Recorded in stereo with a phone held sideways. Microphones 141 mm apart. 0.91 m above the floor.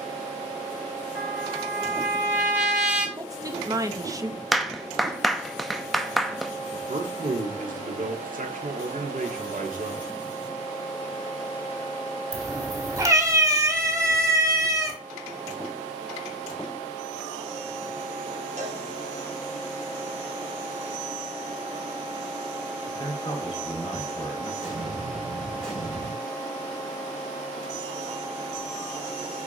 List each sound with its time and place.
1.1 s a trumpet: 10° right (ahead or behind), 4.5 m
3.2 s a woman speaking: 25° right (ahead or behind), 1.0 m
4.5 s a clap: centre (ahead or behind), 0.6 m
6.7 s a man speaking: 80° right, 1.6 m
12.3 s a cat meowing: 20° right (ahead or behind), 1.8 m
18.6 s a cowbell: 60° right (ahead or behind), 2 m
22.9 s a man speaking: 35° left (ahead or behind), 3 m
24.6 s an explosion: 5° right (ahead or behind), 4.5 m